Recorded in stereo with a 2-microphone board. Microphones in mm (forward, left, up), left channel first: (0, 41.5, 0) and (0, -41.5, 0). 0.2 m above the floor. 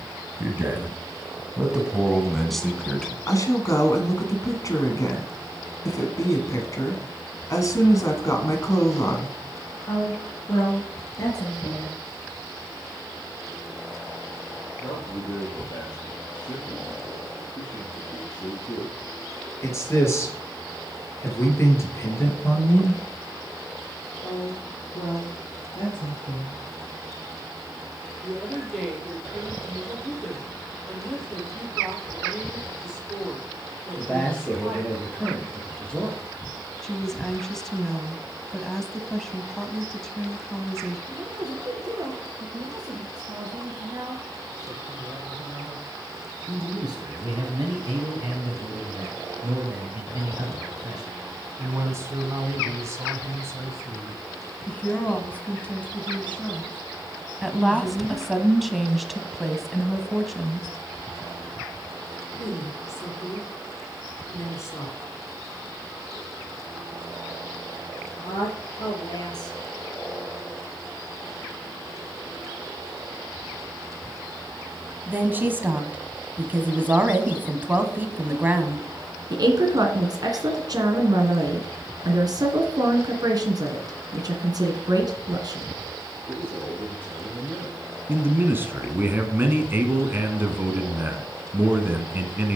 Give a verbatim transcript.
You're dead. Let the poor old men sleep here too. I shall go and look at the picture again, if it be a picture, as soon as I've got my clothes on. Oh, well, that's unfair. It's this. Have we been dependent upon you? Oh, well, that's unfair. The other day, there came a woman, and with her you brought money to sport. The basket had returned from the resort. She was anxious to know, but asked the question partly to turn the conversation. We have many able and devoted men, more than in any other profession. And when Sir Malevi saw him so free, the hero was content with the assurance. At last, a sudden change took place in her fortunes. Hey, said he, and stopped. What? Oh, yes. Then she stopped, because he was already some twelve feet from the ground. The apricot makes excellent jam and marmalade, and there are several foreign preparations of it, which are considered great luxury. In the ministry we have many able and devoted men, more than in any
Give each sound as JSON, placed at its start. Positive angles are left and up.
{"t": 0.4, "sound": "a man speaking", "side_deg": -30, "distance_m": 1.7}
{"t": 3.3, "sound": "a woman speaking", "side_deg": 45, "distance_m": 1.9}
{"t": 9.9, "sound": "a woman speaking", "side_deg": 50, "distance_m": 3.0}
{"t": 14.8, "sound": "a man speaking", "side_deg": 55, "distance_m": 4.0}
{"t": 19.6, "sound": "a man speaking", "side_deg": 35, "distance_m": 4.0}
{"t": 24.2, "sound": "a woman speaking", "side_deg": 65, "distance_m": 3.5}
{"t": 28.2, "sound": "a woman speaking", "side_deg": 0, "distance_m": 6.0}
{"t": 34.0, "sound": "a man speaking", "side_deg": 15, "distance_m": 3.5}
{"t": 36.8, "sound": "a woman speaking", "side_deg": 5, "distance_m": 1.1}
{"t": 41.1, "sound": "a man speaking", "side_deg": -45, "distance_m": 2.0}
{"t": 46.5, "sound": "a man speaking", "side_deg": -55, "distance_m": 3.0}
{"t": 51.6, "sound": "a man speaking", "side_deg": -35, "distance_m": 1.7}
{"t": 54.7, "sound": "a woman speaking", "side_deg": 20, "distance_m": 1.2}
{"t": 57.4, "sound": "a woman speaking", "side_deg": 0, "distance_m": 1.0}
{"t": 62.3, "sound": "a woman speaking", "side_deg": 35, "distance_m": 2.5}
{"t": 68.2, "sound": "a woman speaking", "side_deg": 55, "distance_m": 3.0}
{"t": 75.1, "sound": "a woman speaking", "side_deg": -25, "distance_m": 1.2}
{"t": 79.3, "sound": "a woman speaking", "side_deg": -55, "distance_m": 2.0}
{"t": 86.3, "sound": "a man speaking", "side_deg": -25, "distance_m": 5.0}
{"t": 88.1, "sound": "a man speaking", "side_deg": -25, "distance_m": 1.5}